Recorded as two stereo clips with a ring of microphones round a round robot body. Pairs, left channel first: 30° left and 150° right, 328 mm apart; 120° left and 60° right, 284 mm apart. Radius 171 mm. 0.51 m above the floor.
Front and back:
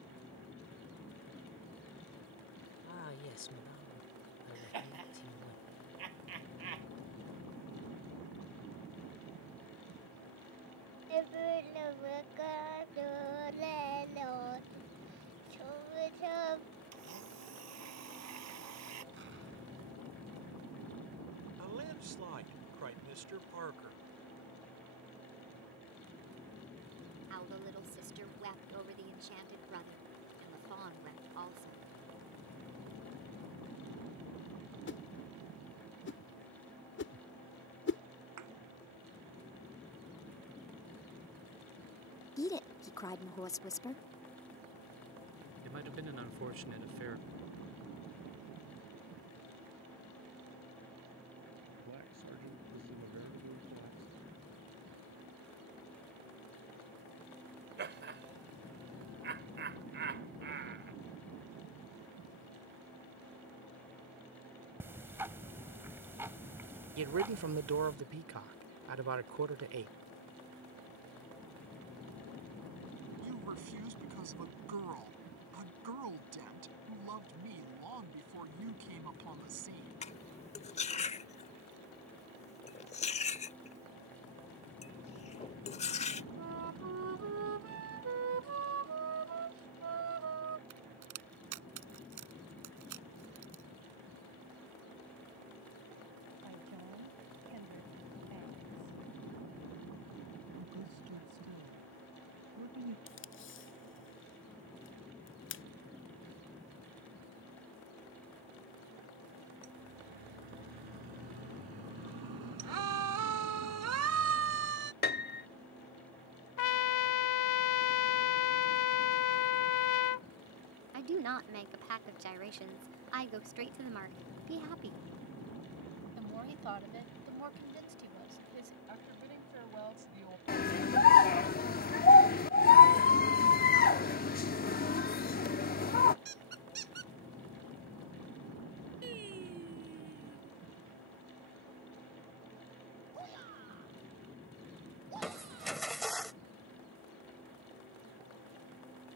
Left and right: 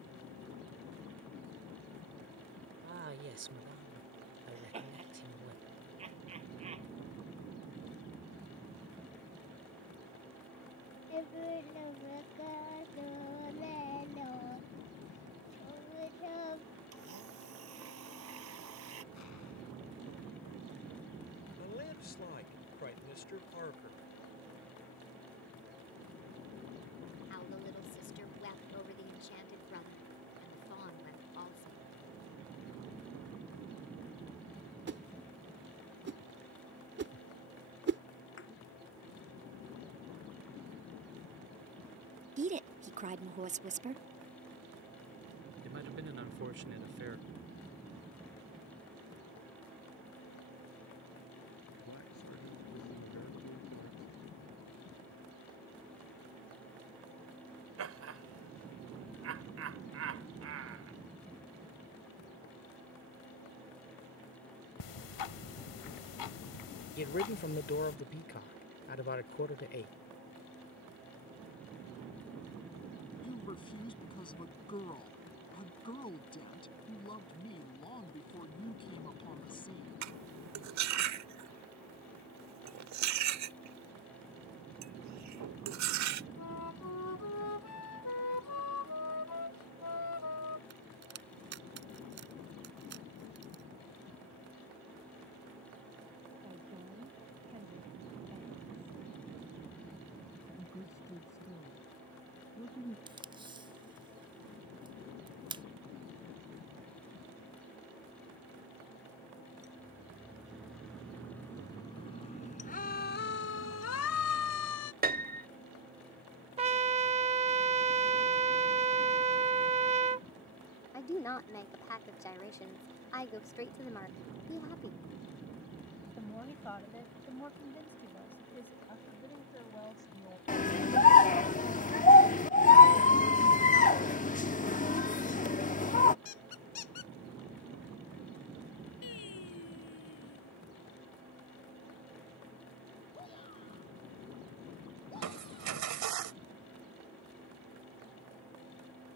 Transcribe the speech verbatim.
Ah, yes, madame. I recollect you well. A landslide, cried Mister Parker. How the little sister wept over the enchanted brother, and the fawn wept also. Eat it, he cried in a hoarse whisper. It might have been an unfortunate affair. He had ridden from the door of the Peacock at about a quarter to eight. You refused because of a girl. A girl, Dent, who loved me long before you came upon the scene. Make a pack of gyrations. I go straight to the mark. Be happy. The more he thought of it, the more convinced he was. His after bidding farewell to the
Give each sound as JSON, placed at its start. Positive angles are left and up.
{"t": 2.8, "sound": "a woman speaking", "azimuth_deg": -20}
{"t": 4.5, "sound": "laughter", "azimuth_deg": -130}
{"t": 11.1, "sound": "singing", "azimuth_deg": -170}
{"t": 16.9, "sound": "a blender", "azimuth_deg": -110}
{"t": 19.1, "sound": "an explosion", "azimuth_deg": 155}
{"t": 21.6, "sound": "a man speaking", "azimuth_deg": 175}
{"t": 27.3, "sound": "a woman speaking", "azimuth_deg": 170}
{"t": 34.9, "sound": "a whoosh", "azimuth_deg": -20}
{"t": 38.4, "sound": "a thud", "azimuth_deg": 175}
{"t": 42.4, "sound": "a woman speaking", "azimuth_deg": -40}
{"t": 45.6, "sound": "a man speaking", "azimuth_deg": -105}
{"t": 51.8, "sound": "a man speaking", "azimuth_deg": 170}
{"t": 57.8, "sound": "laughter", "azimuth_deg": -95}
{"t": 64.8, "sound": "ticking", "azimuth_deg": 125}
{"t": 67.0, "sound": "a man speaking", "azimuth_deg": 175}
{"t": 73.2, "sound": "a woman speaking", "azimuth_deg": -165}
{"t": 80.0, "sound": "cutlery clinking", "azimuth_deg": -40}
{"t": 86.4, "sound": "a flute", "azimuth_deg": 160}
{"t": 90.7, "sound": "a crack", "azimuth_deg": -120}
{"t": 96.4, "sound": "a woman speaking", "azimuth_deg": -135}
{"t": 100.6, "sound": "a woman speaking", "azimuth_deg": -160}
{"t": 103.1, "sound": "tape being pulled", "azimuth_deg": 5}
{"t": 109.6, "sound": "a siren", "azimuth_deg": -140}
{"t": 115.0, "sound": "a piano", "azimuth_deg": -15}
{"t": 116.6, "sound": "a trumpet", "azimuth_deg": 5}
{"t": 120.9, "sound": "a woman speaking", "azimuth_deg": -165}
{"t": 126.2, "sound": "a woman speaking", "azimuth_deg": -155}
{"t": 128.9, "sound": "a woman speaking", "azimuth_deg": -160}
{"t": 130.5, "sound": "a scream", "azimuth_deg": 75}
{"t": 136.2, "sound": "a squeak", "azimuth_deg": 150}
{"t": 139.0, "sound": "singing", "azimuth_deg": 150}
{"t": 143.1, "sound": "a shout", "azimuth_deg": -165}
{"t": 145.1, "sound": "crushing", "azimuth_deg": -60}